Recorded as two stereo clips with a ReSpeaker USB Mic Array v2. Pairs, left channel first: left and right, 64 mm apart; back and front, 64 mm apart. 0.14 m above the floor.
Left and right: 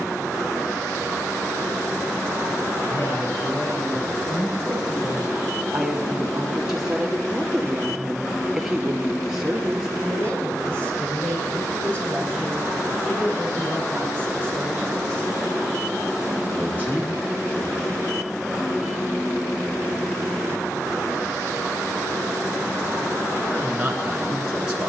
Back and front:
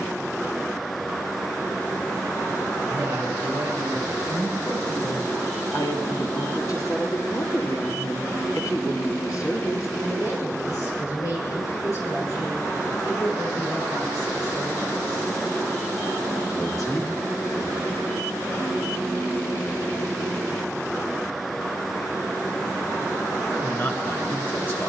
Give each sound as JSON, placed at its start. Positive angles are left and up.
{"t": 2.9, "sound": "a man speaking", "azimuth_deg": 45, "distance_m": 5.5}
{"t": 4.3, "sound": "a man speaking", "azimuth_deg": 125, "distance_m": 9.0}
{"t": 5.7, "sound": "a woman speaking", "azimuth_deg": -175, "distance_m": 2.5}
{"t": 10.0, "sound": "a woman speaking", "azimuth_deg": 150, "distance_m": 7.0}
{"t": 16.5, "sound": "a man speaking", "azimuth_deg": 150, "distance_m": 3.0}
{"t": 23.5, "sound": "a man speaking", "azimuth_deg": -160, "distance_m": 1.6}